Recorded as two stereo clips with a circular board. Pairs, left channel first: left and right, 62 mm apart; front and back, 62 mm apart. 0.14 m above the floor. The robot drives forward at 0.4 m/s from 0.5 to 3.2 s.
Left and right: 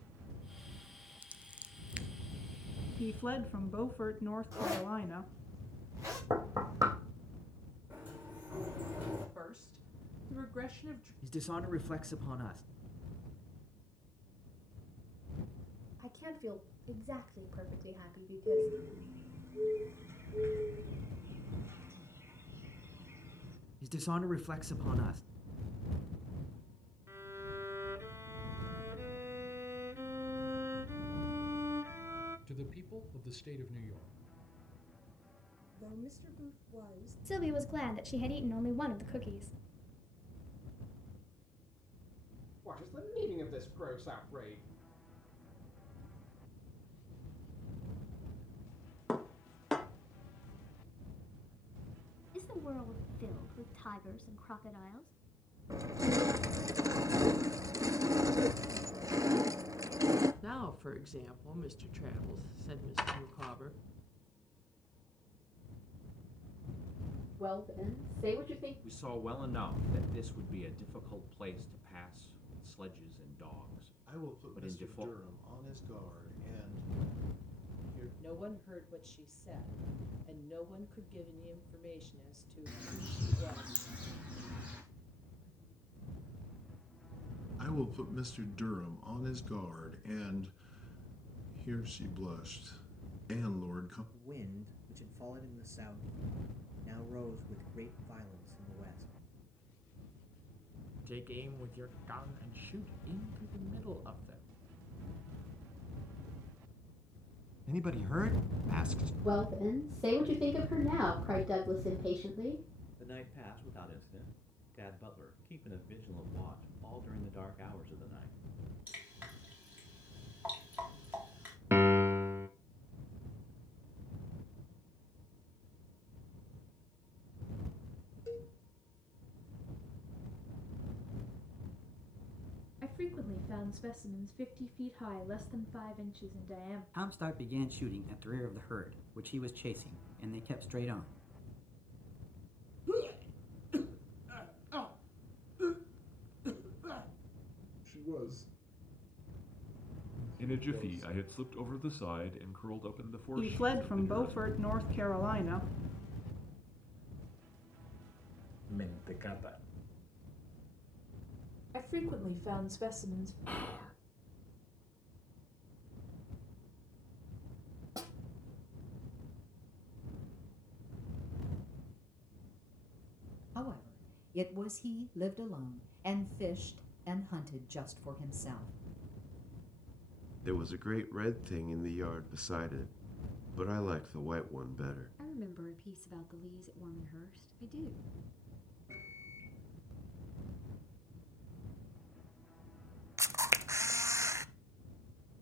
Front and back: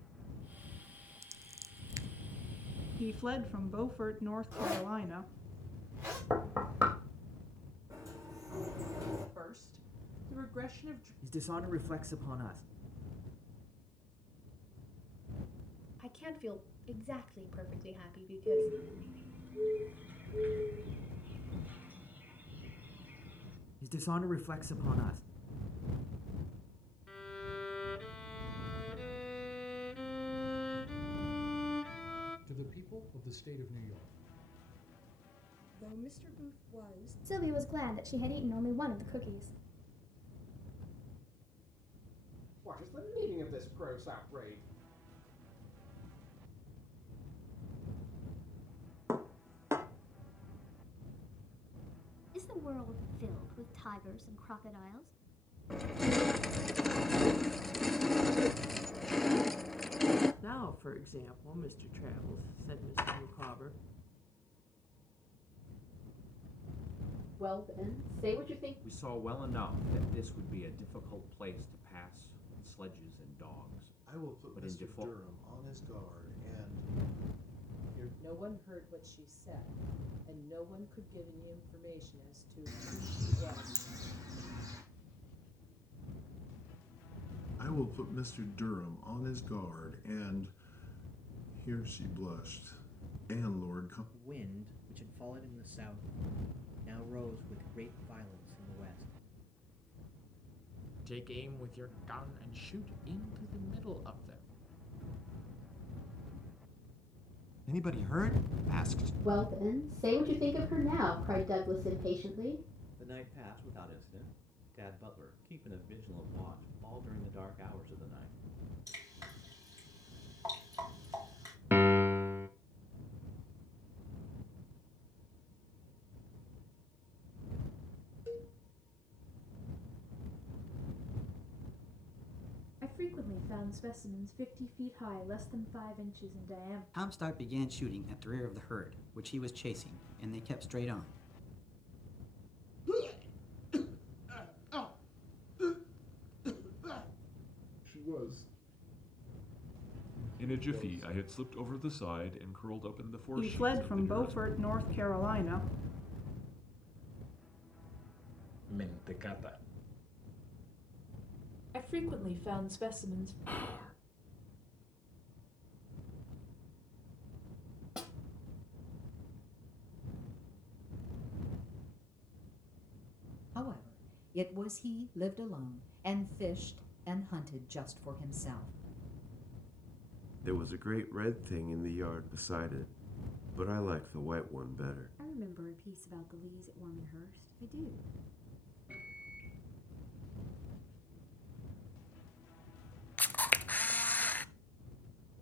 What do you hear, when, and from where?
1.2 s scissors: 150° right, 0.6 m; by 2.1 s 160° right, 0.9 m
3.0 s a woman speaking: 115° left, 1.9 m
4.5 s a zipper: 130° right, 9 m
6.3 s knocking: 120° right, 5.5 m
7.9 s a sliding door: 150° right, 10 m
9.3 s a woman speaking: 165° right, 6 m
11.2 s a man speaking: 170° left, 2.0 m
16.0 s a woman speaking: 105° right, 3 m
18.5 s a bird: 125° right, 1.7 m
23.8 s a man speaking: 10° right, 1.3 m
27.1 s a violin: 80° right, 1.0 m
32.5 s a man speaking: 5° left, 2 m
35.7 s a woman speaking: 85° right, 2.5 m
37.2 s a woman speaking: 175° right, 2.5 m
42.6 s a man speaking: 170° left, 4.5 m
49.1 s dishes clattering: 175° left, 1.2 m
52.3 s a woman speaking: 110° left, 1.3 m
55.7 s crushing: 85° right, 0.8 m
60.4 s a woman speaking: 10° right, 1.4 m
63.0 s dishes clattering: 5° left, 1.1 m
67.4 s a woman speaking: 150° right, 9.5 m
68.8 s a man speaking: 20° left, 1.6 m
74.1 s a man speaking: 150° right, 4.5 m
78.2 s a woman speaking: 170° left, 4 m
82.7 s a bird: 160° right, 3.5 m
87.6 s a man speaking: straight ahead, 1.6 m
94.1 s a man speaking: 120° right, 2.5 m
101.1 s a man speaking: 95° right, 1.6 m
107.7 s a man speaking: 60° right, 1.6 m
109.2 s a woman speaking: 165° right, 5.5 m
113.0 s a man speaking: 145° left, 3 m
118.9 s dripping: 150° right, 8.5 m
121.7 s a piano: 130° right, 1.2 m
128.3 s a cowbell: 130° left, 4 m
132.8 s a woman speaking: 160° right, 2.5 m
136.9 s a man speaking: 90° right, 1.2 m
142.9 s a shout: 65° right, 1.9 m
147.8 s a man speaking: 115° right, 6 m
150.4 s a man speaking: 70° left, 1.5 m
153.4 s a woman speaking: 35° left, 1.7 m
158.7 s a man speaking: 110° left, 2 m
161.7 s a woman speaking: 120° right, 4.5 m
163.5 s whispering: 45° left, 1.7 m
168.0 s a snare drum: 105° right, 3.5 m
173.6 s a woman speaking: 135° right, 3.5 m
180.4 s a man speaking: 155° right, 1.3 m
185.2 s a woman speaking: 165° left, 2 m
188.9 s a microwave: 120° right, 2.5 m
193.2 s a camera shutter: 60° right, 0.6 m